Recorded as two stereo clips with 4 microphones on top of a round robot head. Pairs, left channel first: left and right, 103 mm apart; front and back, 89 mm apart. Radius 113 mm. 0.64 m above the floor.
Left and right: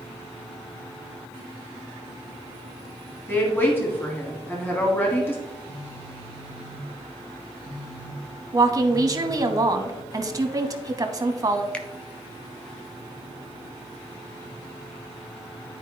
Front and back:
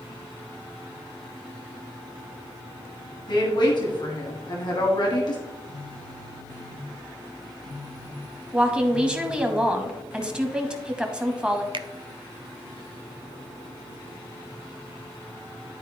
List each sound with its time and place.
3.3 s a woman speaking: 25° left, 1.6 m
5.5 s a phone buzzing: 155° left, 2.5 m
8.5 s a woman speaking: 105° right, 1.1 m
11.7 s a finger snap: 170° left, 0.6 m